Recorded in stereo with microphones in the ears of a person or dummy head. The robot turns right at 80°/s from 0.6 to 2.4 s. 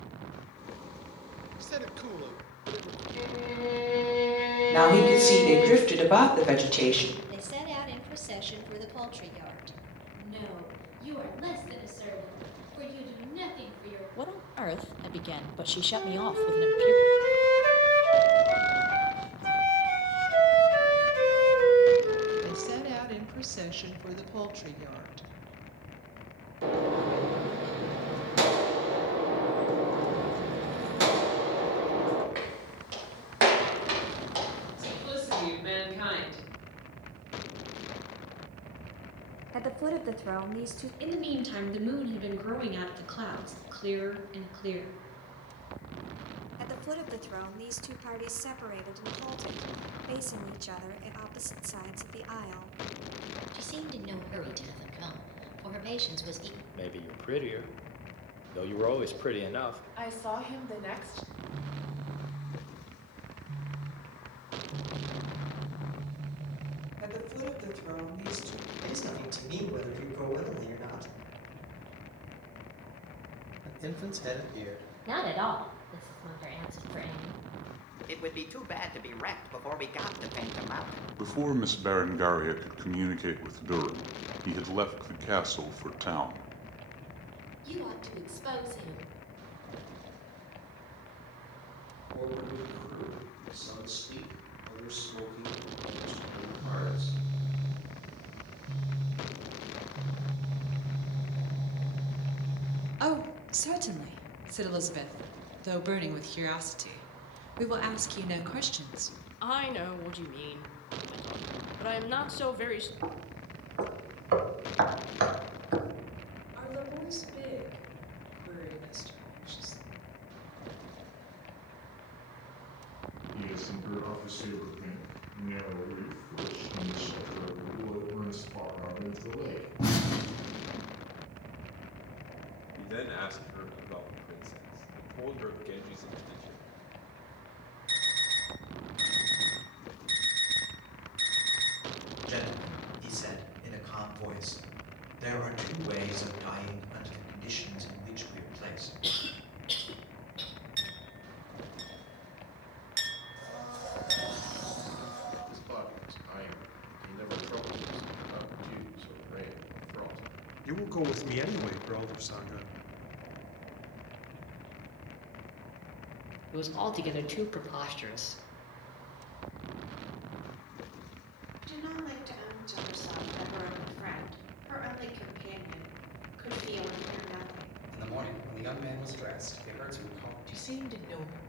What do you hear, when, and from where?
1.6 s a man speaking: 90° right, 0.6 m; by 3.0 s 25° right, 0.6 m
3.1 s a violin: 45° left (ahead or behind), 1.1 m
4.7 s a woman speaking: 10° left (ahead or behind), 2.5 m
7.3 s a woman speaking: 35° right (ahead or behind), 1.5 m
10.2 s a woman speaking: 85° right, 6 m
14.2 s a woman speaking: 30° left (ahead or behind), 0.6 m
15.9 s a flute: 65° right (ahead or behind), 3 m
22.4 s a woman speaking: 65° right (ahead or behind), 0.7 m
26.6 s a gunshot: 55° right (ahead or behind), 1.3 m
32.4 s footsteps: 65° right (ahead or behind), 4 m; by 35.5 s 70° right (ahead or behind), 4.5 m
34.8 s a woman speaking: 85° right, 5.5 m
39.5 s a woman speaking: 65° right (ahead or behind), 0.6 m
41.0 s a woman speaking: 75° right (ahead or behind), 1.3 m
46.6 s a woman speaking: 65° right (ahead or behind), 0.8 m
53.5 s a woman speaking: 35° right (ahead or behind), 1.3 m
56.8 s a man speaking: 40° left (ahead or behind), 0.6 m
60.0 s a woman speaking: 10° left (ahead or behind), 2.5 m
61.3 s a phone buzzing: 40° right (ahead or behind), 0.5 m
67.0 s a woman speaking: 40° right (ahead or behind), 3.5 m
68.8 s a man speaking: 85° right, 5 m
73.7 s a man speaking: 15° right (ahead or behind), 1.5 m
75.1 s a woman speaking: 20° right (ahead or behind), 1.0 m
78.1 s a man speaking: 10° left (ahead or behind), 1.0 m
81.2 s a man speaking: 15° right (ahead or behind), 0.6 m
87.6 s a woman speaking: 75° right (ahead or behind), 4.5 m
92.1 s a man speaking: 75° right (ahead or behind), 4 m
96.4 s a phone buzzing: 85° right, 4 m
103.0 s a woman speaking: 60° right (ahead or behind), 0.9 m
109.4 s a woman speaking: 45° left (ahead or behind), 0.8 m
113.0 s knocking: 55° right (ahead or behind), 1.1 m
116.5 s a woman speaking: 85° right, 4.5 m
123.3 s a man speaking: 45° right (ahead or behind), 5 m
129.8 s an explosion: 25° left (ahead or behind), 1.8 m
132.8 s a man speaking: 85° left, 1.5 m
137.9 s an alarm: 45° right (ahead or behind), 4.5 m
142.3 s a man speaking: 85° right, 6 m
149.0 s a cough: 30° left (ahead or behind), 0.8 m
150.8 s a clink: 55° right (ahead or behind), 1.6 m
153.4 s a blender: 85° right, 6 m
155.5 s a man speaking: 85° right, 4 m
160.7 s a man speaking: 70° left (ahead or behind), 1.1 m
166.5 s a man speaking: 40° left (ahead or behind), 1.4 m
171.6 s a woman speaking: 75° right (ahead or behind), 4 m
177.9 s a man speaking: 65° right (ahead or behind), 4 m
180.5 s a woman speaking: 20° left (ahead or behind), 2 m